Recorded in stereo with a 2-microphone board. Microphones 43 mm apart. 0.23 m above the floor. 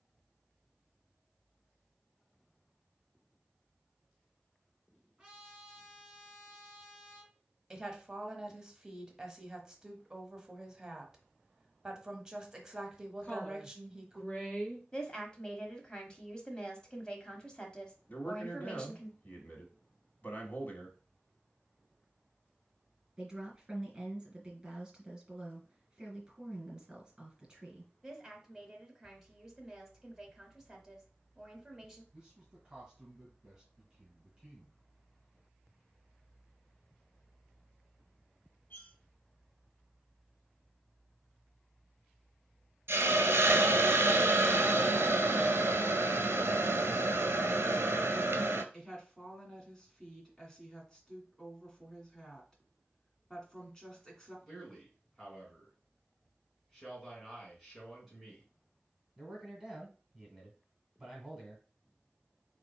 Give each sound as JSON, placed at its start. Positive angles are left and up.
{"t": 5.2, "sound": "a trumpet", "side_deg": -15, "distance_m": 2.5}
{"t": 7.7, "sound": "a woman speaking", "side_deg": -15, "distance_m": 1.0}
{"t": 13.2, "sound": "a woman speaking", "side_deg": 15, "distance_m": 3.0}
{"t": 14.9, "sound": "a woman speaking", "side_deg": 20, "distance_m": 1.2}
{"t": 18.1, "sound": "a man speaking", "side_deg": 45, "distance_m": 1.4}
{"t": 23.2, "sound": "a woman speaking", "side_deg": -20, "distance_m": 2.0}
{"t": 28.0, "sound": "a woman speaking", "side_deg": -10, "distance_m": 1.0}
{"t": 32.1, "sound": "a man speaking", "side_deg": -15, "distance_m": 1.9}
{"t": 38.7, "sound": "cutlery clinking", "side_deg": 45, "distance_m": 1.3}
{"t": 42.9, "sound": "a hiss", "side_deg": -80, "distance_m": 0.5}
{"t": 48.7, "sound": "a woman speaking", "side_deg": 15, "distance_m": 1.9}
{"t": 54.5, "sound": "a man speaking", "side_deg": 0, "distance_m": 2.5}
{"t": 59.2, "sound": "a man speaking", "side_deg": -5, "distance_m": 1.6}